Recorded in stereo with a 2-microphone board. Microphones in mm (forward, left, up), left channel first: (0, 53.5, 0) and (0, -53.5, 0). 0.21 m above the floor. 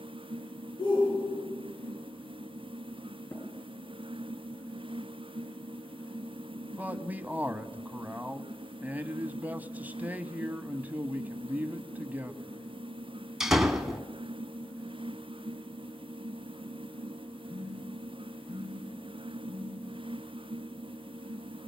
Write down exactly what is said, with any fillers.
But we are at the corral, and it is best to stay here until we can leave it together.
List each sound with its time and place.
0.8 s a shout: 45° left (ahead or behind), 4 m
3.3 s tapping: 25° left (ahead or behind), 9 m
6.7 s a man speaking: 15° right (ahead or behind), 1.1 m
13.4 s a door slam: 5° right (ahead or behind), 1.6 m
17.5 s a phone buzzing: 5° right (ahead or behind), 6.5 m